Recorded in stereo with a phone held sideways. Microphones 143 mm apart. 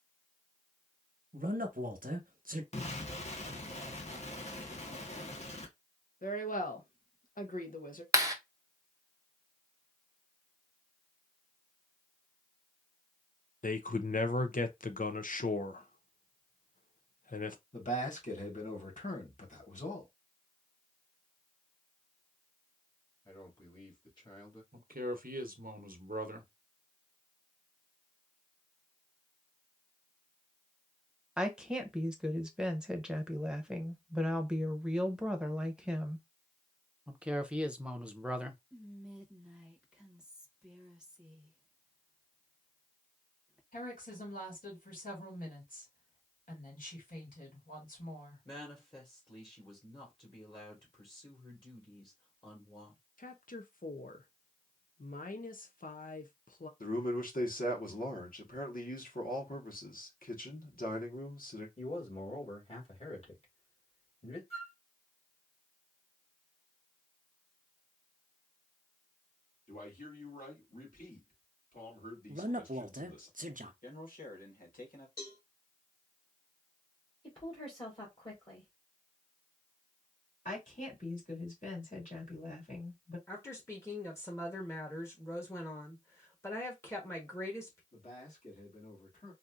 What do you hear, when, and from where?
1.3 s a man speaking: 80° right, 1.1 m
2.7 s an explosion: 50° left (ahead or behind), 1.2 m
6.2 s a woman speaking: 70° left (ahead or behind), 0.9 m
8.1 s a clap: 25° right (ahead or behind), 0.6 m
13.6 s a man speaking: 70° left (ahead or behind), 0.6 m
17.7 s a man speaking: 60° left (ahead or behind), 1.5 m
23.2 s a man speaking: 30° left (ahead or behind), 2.0 m
24.7 s a man speaking: 85° right, 0.8 m
31.4 s a woman speaking: 5° right (ahead or behind), 0.9 m
37.1 s a man speaking: 5° right (ahead or behind), 0.7 m
38.7 s whispering: 5° right (ahead or behind), 1.0 m
43.7 s a woman speaking: 75° left (ahead or behind), 2.5 m
48.5 s a woman speaking: 35° left (ahead or behind), 1.7 m
53.2 s a woman speaking: 75° left (ahead or behind), 0.6 m
56.8 s a man speaking: 80° left, 1.3 m
61.8 s a man speaking: 45° left (ahead or behind), 2.5 m
64.5 s a flute: 50° left (ahead or behind), 2 m
69.7 s a man speaking: 65° left (ahead or behind), 2.5 m
72.3 s a man speaking: 70° right (ahead or behind), 0.7 m
73.8 s a man speaking: 75° left (ahead or behind), 1.5 m
75.2 s a cowbell: 25° left (ahead or behind), 2.5 m
77.2 s a woman speaking: 40° left (ahead or behind), 2 m
80.5 s a woman speaking: 65° left (ahead or behind), 3 m
83.3 s a woman speaking: 20° left (ahead or behind), 1.1 m
87.9 s a man speaking: 55° left (ahead or behind), 2 m